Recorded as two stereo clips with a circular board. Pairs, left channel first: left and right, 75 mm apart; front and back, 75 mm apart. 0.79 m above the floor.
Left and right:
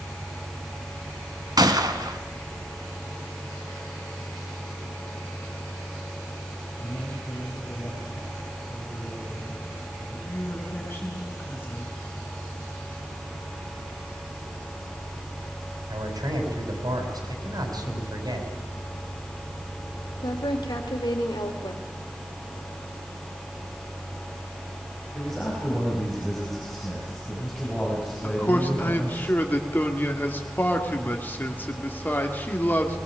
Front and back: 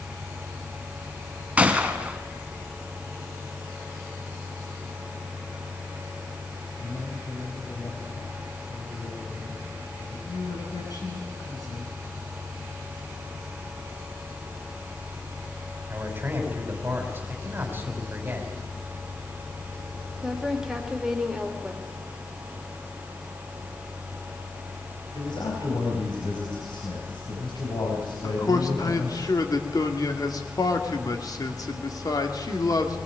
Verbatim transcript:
Our tramp through the forest, I cannot soon forget. Never captivating elsewhere. It was after one of these visits to Smith's that Mister Wallace said... Of course, I am sure that Doña has far too much sense, and besides, she loves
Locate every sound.
1.6 s a gunshot: 110° right, 1.4 m
6.8 s a man speaking: 15° left, 4.5 m
10.3 s a woman speaking: 30° left, 7.5 m
15.9 s a man speaking: 115° right, 4 m
20.2 s a woman speaking: 100° left, 2.5 m
25.1 s a man speaking: straight ahead, 5 m
28.2 s a man speaking: 25° left, 2 m